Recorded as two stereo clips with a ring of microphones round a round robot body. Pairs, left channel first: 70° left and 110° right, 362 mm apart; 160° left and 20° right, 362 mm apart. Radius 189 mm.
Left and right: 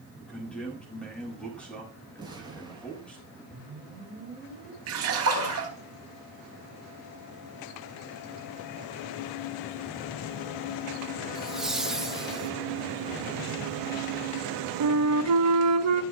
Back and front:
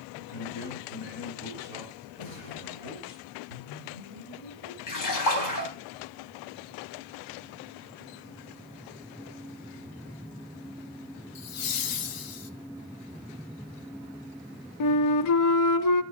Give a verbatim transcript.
Condemned man looks up and says, "Oops."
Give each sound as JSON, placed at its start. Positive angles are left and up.
{"t": 0.2, "sound": "a man speaking", "azimuth_deg": 155, "distance_m": 5.5}
{"t": 2.2, "sound": "an explosion", "azimuth_deg": 170, "distance_m": 3.5}
{"t": 3.5, "sound": "a whoosh", "azimuth_deg": 175, "distance_m": 2.5}
{"t": 4.9, "sound": "a splash", "azimuth_deg": -165, "distance_m": 4.0}
{"t": 11.3, "sound": "laughter", "azimuth_deg": 160, "distance_m": 1.2}
{"t": 14.8, "sound": "a flute", "azimuth_deg": -160, "distance_m": 0.6}